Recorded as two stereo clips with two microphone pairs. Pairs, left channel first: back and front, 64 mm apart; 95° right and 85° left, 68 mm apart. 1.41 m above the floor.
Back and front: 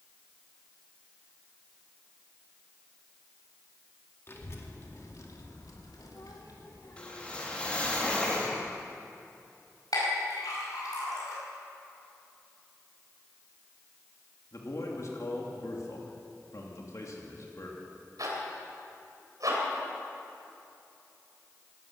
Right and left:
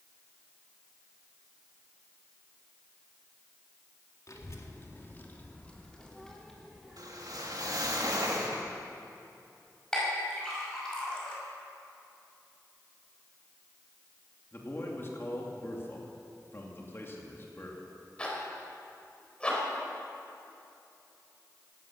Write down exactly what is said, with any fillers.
The boy was called Berthold, from the place of his birth.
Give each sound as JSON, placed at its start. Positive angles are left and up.
{"t": 4.3, "sound": "a child speaking", "azimuth_deg": -130, "distance_m": 2.0}
{"t": 7.0, "sound": "a whoosh", "azimuth_deg": 110, "distance_m": 2.5}
{"t": 9.9, "sound": "a clink", "azimuth_deg": -170, "distance_m": 5.0}
{"t": 14.5, "sound": "a man speaking", "azimuth_deg": -145, "distance_m": 2.5}
{"t": 18.2, "sound": "a zipper", "azimuth_deg": -20, "distance_m": 3.5}